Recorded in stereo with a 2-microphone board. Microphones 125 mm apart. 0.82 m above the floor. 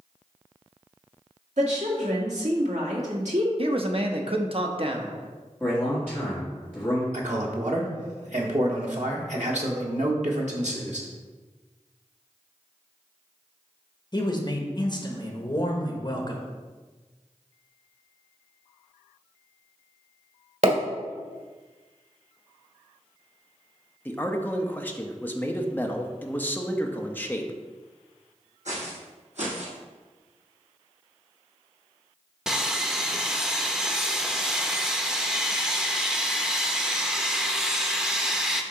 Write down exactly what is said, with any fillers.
The children seem bright and tea. Here was a man they couldn't talk down. For a long time, the room... I call up water and pour it on the fire, and absolutely no difference ensues. He was made instantly and warmly welcome. The article in question was made of metal and was cylindrical in shape.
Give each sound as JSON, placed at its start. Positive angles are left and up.
{"t": 1.6, "sound": "a woman speaking", "side_deg": -65, "distance_m": 1.8}
{"t": 3.6, "sound": "a man speaking", "side_deg": -50, "distance_m": 0.8}
{"t": 5.6, "sound": "a man speaking", "side_deg": 15, "distance_m": 1.7}
{"t": 7.1, "sound": "a man speaking", "side_deg": -70, "distance_m": 1.3}
{"t": 14.1, "sound": "a man speaking", "side_deg": 35, "distance_m": 1.2}
{"t": 20.6, "sound": "a pop", "side_deg": -65, "distance_m": 2.0}
{"t": 24.1, "sound": "a man speaking", "side_deg": 15, "distance_m": 0.8}
{"t": 28.6, "sound": "footsteps", "side_deg": -70, "distance_m": 2.5}
{"t": 32.5, "sound": "sawing", "side_deg": -5, "distance_m": 0.6}